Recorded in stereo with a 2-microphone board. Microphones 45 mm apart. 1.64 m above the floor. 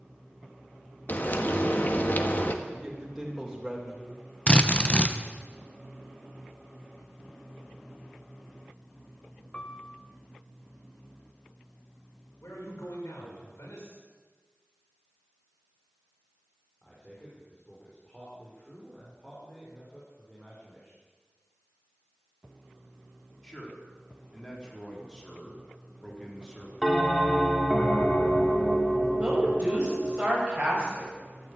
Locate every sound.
1.1 s frying: 45° left (ahead or behind), 1.5 m
2.6 s a man speaking: 5° right (ahead or behind), 3 m
4.5 s a drill: 25° left (ahead or behind), 1.0 m
9.5 s a piano: 25° left (ahead or behind), 1.3 m
12.4 s a man speaking: 85° left, 6.5 m
16.8 s a man speaking: 20° left (ahead or behind), 5 m
23.4 s a man speaking: 20° left (ahead or behind), 4 m
26.8 s a bell: 10° left (ahead or behind), 2.5 m
29.2 s a woman speaking: 25° right (ahead or behind), 7.5 m